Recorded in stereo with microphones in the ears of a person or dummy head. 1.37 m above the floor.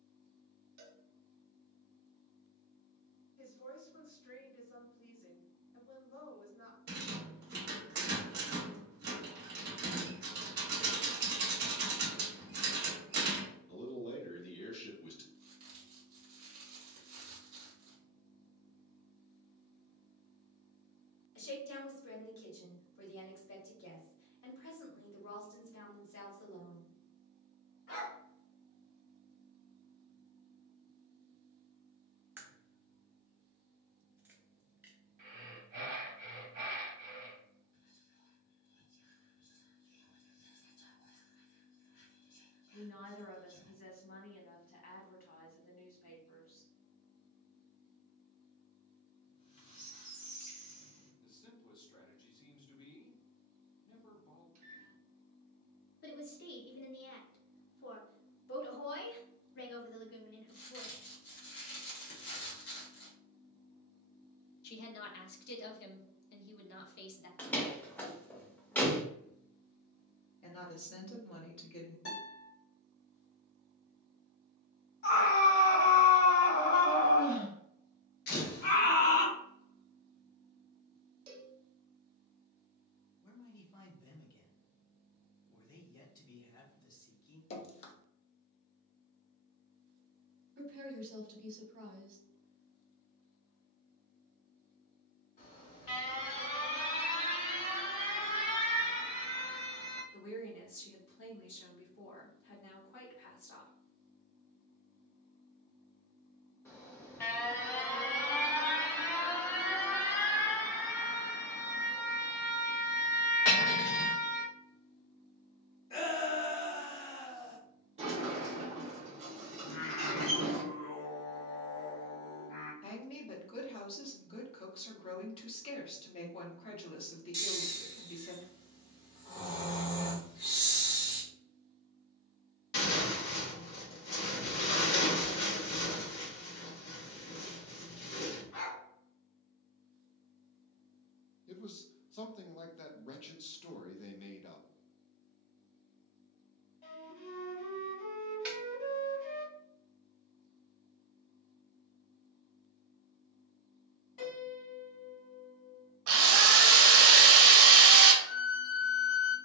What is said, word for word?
His voice when strained is unpleasing, and when low is not pleasing. A little later, the airship was A shakedown was spread in the kitchen for the unexpected guests, and presently the Ralstons found themselves alone. We neither of us possess money enough to advertise in the newspapers. The simplest strategy seems to be never bolt. But it was Steve, even in the act. For "Boat ahoy!" rang over the lagoon, and of course she had not asked it of him, and he would not face that. And not a cent of money to get an Where might he find them again? Were they yet to be had for the seeking? Prepare yourself to be surprised. The weariness she had plainly shown before had now quite passed off. Hang me, but good houses and good cooks are growing too scarce to make one credulous of the ills that can be sent. It was something like that wretched story they made up.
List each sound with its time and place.
0.8 s a cowbell: 55° right (ahead or behind), 0.7 m
3.4 s a woman speaking: 70° left (ahead or behind), 1.6 m
6.9 s a rattle: 55° right (ahead or behind), 0.7 m
13.7 s a man speaking: 45° left (ahead or behind), 1.8 m
15.3 s a crack: 40° right (ahead or behind), 1.0 m
21.4 s a woman speaking: 80° left, 1.5 m
27.9 s a dog barking: 45° left (ahead or behind), 1.6 m
32.4 s a crack: 10° right (ahead or behind), 0.5 m
35.2 s breathing: 40° right (ahead or behind), 0.9 m
37.7 s whispering: 55° left (ahead or behind), 1.4 m
42.7 s a woman speaking: 50° left (ahead or behind), 1.0 m
49.2 s a squeak: 35° left (ahead or behind), 0.7 m
51.2 s a man speaking: 25° left (ahead or behind), 0.9 m
54.5 s a microwave: 45° right (ahead or behind), 0.9 m
56.0 s a woman speaking: 55° left (ahead or behind), 0.9 m
60.5 s a crack: 85° left, 1.0 m
64.6 s a woman speaking: 55° left (ahead or behind), 0.8 m
67.4 s a door slam: 10° left (ahead or behind), 0.6 m
70.4 s a woman speaking: 35° left (ahead or behind), 0.8 m
72.0 s a guitar: 70° left (ahead or behind), 1.5 m
75.0 s a scream: 45° left (ahead or behind), 1.2 m
78.3 s a camera shutter: 50° left (ahead or behind), 1.1 m
81.3 s a cowbell: 20° right (ahead or behind), 0.6 m
83.2 s a man speaking: 20° left (ahead or behind), 1.2 m
87.5 s dripping: 35° left (ahead or behind), 0.5 m
90.6 s a woman speaking: 50° right (ahead or behind), 1.0 m
95.4 s an alarm: 45° left (ahead or behind), 1.8 m
100.1 s a woman speaking: 75° left (ahead or behind), 1.5 m
106.7 s an alarm: 10° left (ahead or behind), 0.6 m
113.5 s cutlery clinking: 55° left (ahead or behind), 1.0 m
115.9 s a shout: 25° left (ahead or behind), 1.3 m
118.0 s a sliding door: 35° right (ahead or behind), 0.6 m
119.6 s singing: 75° left (ahead or behind), 1.3 m
122.8 s a woman speaking: 30° left (ahead or behind), 0.9 m
127.3 s snoring: 30° left (ahead or behind), 0.6 m
132.7 s tearing paper: 55° left (ahead or behind), 1.4 m
138.5 s a dog barking: 65° left (ahead or behind), 1.6 m
141.5 s a man speaking: 35° left (ahead or behind), 0.5 m
146.8 s a flute: 45° left (ahead or behind), 1.0 m
148.4 s a snare drum: 5° right (ahead or behind), 1.0 m
154.2 s a piano: 45° left (ahead or behind), 1.8 m
156.1 s a drill: 85° right, 0.6 m
158.2 s a violin: 55° left (ahead or behind), 1.3 m